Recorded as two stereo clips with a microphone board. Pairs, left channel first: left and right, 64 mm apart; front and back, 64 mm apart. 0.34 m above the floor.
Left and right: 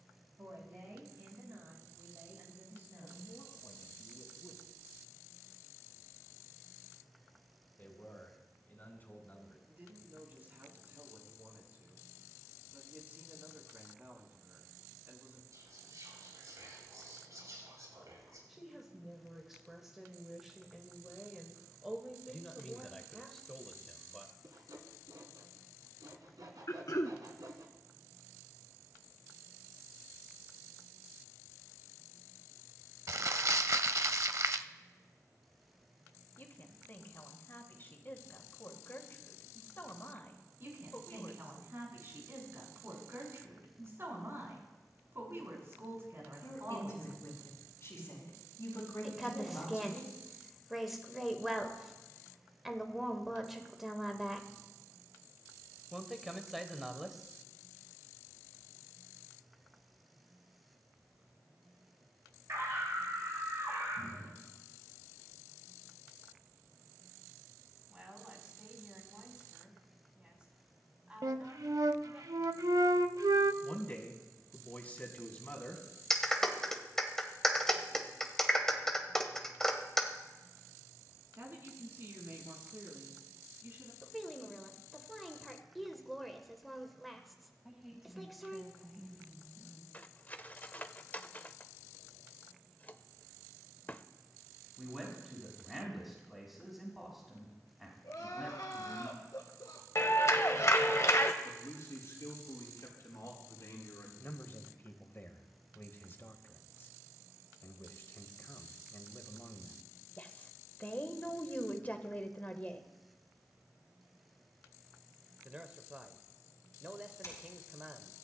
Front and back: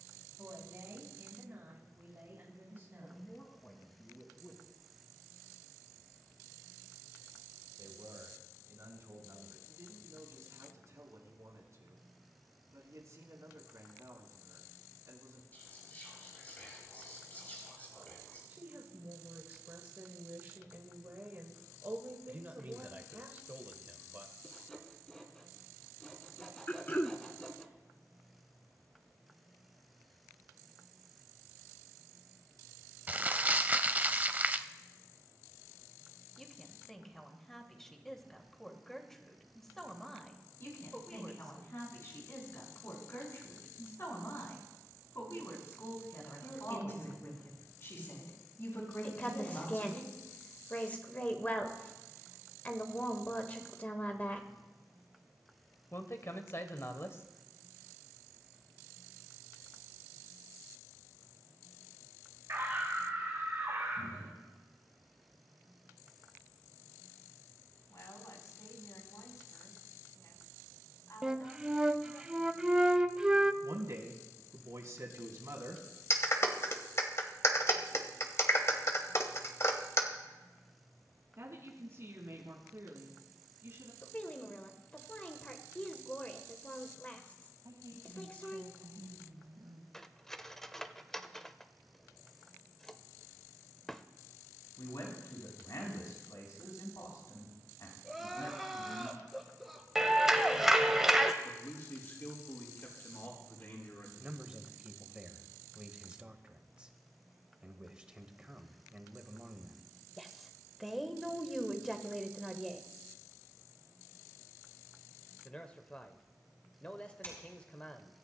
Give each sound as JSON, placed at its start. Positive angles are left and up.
{"t": 0.4, "sound": "a woman speaking", "azimuth_deg": -130, "distance_m": 3.0}
{"t": 3.0, "sound": "a man speaking", "azimuth_deg": 55, "distance_m": 2.5}
{"t": 7.8, "sound": "a man speaking", "azimuth_deg": 145, "distance_m": 3.0}
{"t": 9.7, "sound": "a man speaking", "azimuth_deg": -145, "distance_m": 3.5}
{"t": 15.5, "sound": "whispering", "azimuth_deg": -65, "distance_m": 6.5}
{"t": 18.5, "sound": "a woman speaking", "azimuth_deg": -170, "distance_m": 1.4}
{"t": 22.3, "sound": "a man speaking", "azimuth_deg": 165, "distance_m": 1.1}
{"t": 24.4, "sound": "sawing", "azimuth_deg": -80, "distance_m": 1.9}
{"t": 26.7, "sound": "throat clearing", "azimuth_deg": 60, "distance_m": 0.8}
{"t": 33.1, "sound": "crumpling", "azimuth_deg": -120, "distance_m": 0.5}
{"t": 36.4, "sound": "a woman speaking", "azimuth_deg": 80, "distance_m": 1.7}
{"t": 40.6, "sound": "a woman speaking", "azimuth_deg": -45, "distance_m": 4.5}
{"t": 46.4, "sound": "a woman speaking", "azimuth_deg": 45, "distance_m": 6.0}
{"t": 49.0, "sound": "a woman speaking", "azimuth_deg": -5, "distance_m": 1.3}
{"t": 55.9, "sound": "a man speaking", "azimuth_deg": 0, "distance_m": 1.0}
{"t": 62.5, "sound": "a scream", "azimuth_deg": -130, "distance_m": 8.5}
{"t": 67.9, "sound": "a woman speaking", "azimuth_deg": -20, "distance_m": 3.0}
{"t": 71.2, "sound": "a flute", "azimuth_deg": -105, "distance_m": 0.5}
{"t": 73.6, "sound": "a man speaking", "azimuth_deg": 150, "distance_m": 2.5}
{"t": 76.1, "sound": "a clap", "azimuth_deg": 10, "distance_m": 1.3}
{"t": 81.4, "sound": "a woman speaking", "azimuth_deg": -135, "distance_m": 3.5}
{"t": 84.0, "sound": "a woman speaking", "azimuth_deg": 0, "distance_m": 1.1}
{"t": 87.6, "sound": "a woman speaking", "azimuth_deg": -170, "distance_m": 7.5}
{"t": 89.9, "sound": "cutlery clinking", "azimuth_deg": 75, "distance_m": 0.5}
{"t": 94.8, "sound": "a man speaking", "azimuth_deg": 0, "distance_m": 3.0}
{"t": 98.0, "sound": "crying", "azimuth_deg": 90, "distance_m": 2.5}
{"t": 100.0, "sound": "a clap", "azimuth_deg": 100, "distance_m": 1.1}
{"t": 101.4, "sound": "a man speaking", "azimuth_deg": 45, "distance_m": 5.0}
{"t": 104.2, "sound": "a man speaking", "azimuth_deg": 115, "distance_m": 1.4}
{"t": 110.2, "sound": "a woman speaking", "azimuth_deg": 90, "distance_m": 1.1}
{"t": 115.5, "sound": "a man speaking", "azimuth_deg": -45, "distance_m": 0.9}
{"t": 117.2, "sound": "scissors", "azimuth_deg": 50, "distance_m": 5.0}